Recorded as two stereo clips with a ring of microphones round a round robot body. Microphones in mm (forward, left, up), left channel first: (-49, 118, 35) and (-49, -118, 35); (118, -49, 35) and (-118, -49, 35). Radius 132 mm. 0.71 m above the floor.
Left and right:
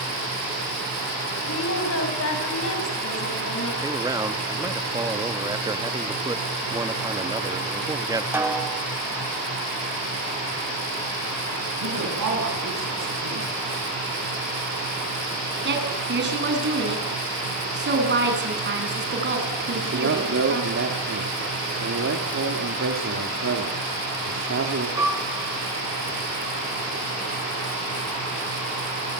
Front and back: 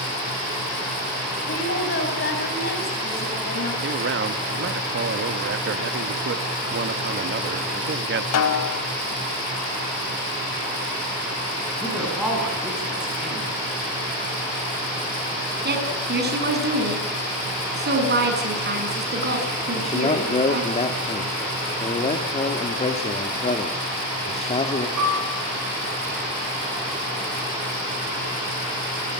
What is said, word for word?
They were round. I might have fallen over after having to put one upon another. I think we got. Yep, here she was doing it. So wide sometimes is the gulf between here and there. Do not go in that place. When we went home embracing our brother, and shouting.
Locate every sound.
1.4 s a woman speaking: 50° left, 6 m
3.8 s a man speaking: 160° right, 1.2 m
8.3 s a snare drum: 10° right, 1.4 m
11.8 s a man speaking: 95° right, 9.5 m
15.7 s a woman speaking: 135° right, 7 m
19.7 s a man speaking: 60° right, 2 m
25.0 s a piano: 165° right, 9 m